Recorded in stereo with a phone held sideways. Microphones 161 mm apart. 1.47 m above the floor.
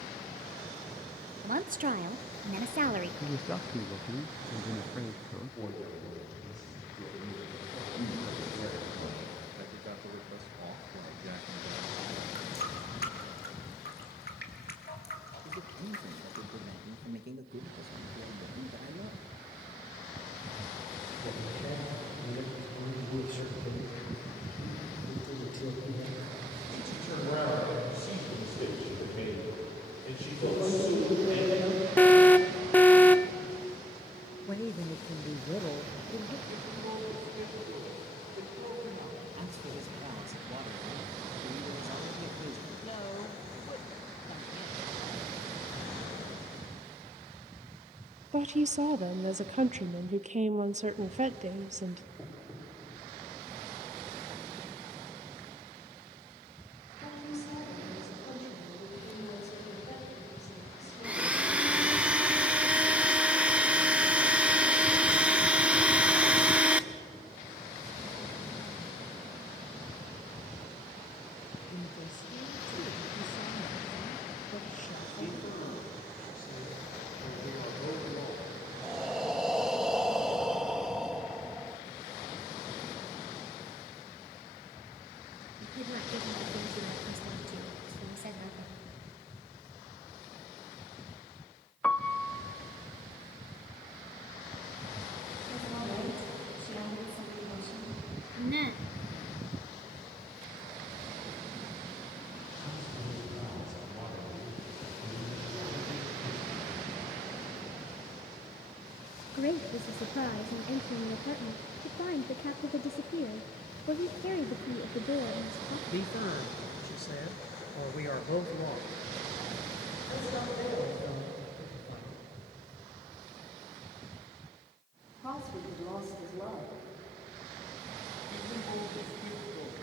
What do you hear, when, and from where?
1.4 s a woman speaking: 55° right (ahead or behind), 0.6 m
3.2 s a man speaking: 5° left (ahead or behind), 0.5 m
5.4 s a man speaking: 25° left (ahead or behind), 3.5 m
8.0 s a man speaking: 70° left (ahead or behind), 3 m
9.6 s a man speaking: 75° right (ahead or behind), 1.3 m
12.3 s a running tap: 70° left (ahead or behind), 2 m
15.4 s a man speaking: 65° right (ahead or behind), 1.4 m
21.2 s a man speaking: 50° left (ahead or behind), 5 m
26.7 s a man speaking: 65° left (ahead or behind), 5.5 m
30.4 s a woman speaking: 15° left (ahead or behind), 3.5 m
32.0 s an alarm: 10° left (ahead or behind), 0.7 m
34.5 s a man speaking: 15° left (ahead or behind), 1.0 m
36.5 s a man speaking: 55° right (ahead or behind), 4.5 m
39.4 s a man speaking: 40° right (ahead or behind), 1.7 m
42.8 s a woman speaking: 35° left (ahead or behind), 1.0 m
48.3 s a woman speaking: 45° right (ahead or behind), 0.6 m
52.2 s knocking: 10° left (ahead or behind), 4 m
57.0 s a woman speaking: 40° left (ahead or behind), 5.5 m
61.0 s a blender: 5° right (ahead or behind), 0.6 m
71.7 s a woman speaking: 50° left (ahead or behind), 1.3 m
75.2 s a man speaking: 55° left (ahead or behind), 3.5 m
78.8 s breathing: 5° right (ahead or behind), 1.0 m
85.6 s a woman speaking: 55° right (ahead or behind), 2.5 m
91.8 s a piano: 10° left (ahead or behind), 0.9 m
95.5 s a woman speaking: 10° left (ahead or behind), 7.5 m
98.4 s a woman speaking: 75° right (ahead or behind), 0.7 m
102.6 s a man speaking: centre (ahead or behind), 8 m
109.3 s a woman speaking: 65° left (ahead or behind), 0.6 m
115.9 s a man speaking: 70° left (ahead or behind), 1.2 m
120.1 s a man speaking: 85° left, 6.5 m
125.2 s a woman speaking: 5° left (ahead or behind), 4.5 m
128.3 s a man speaking: 50° left (ahead or behind), 3 m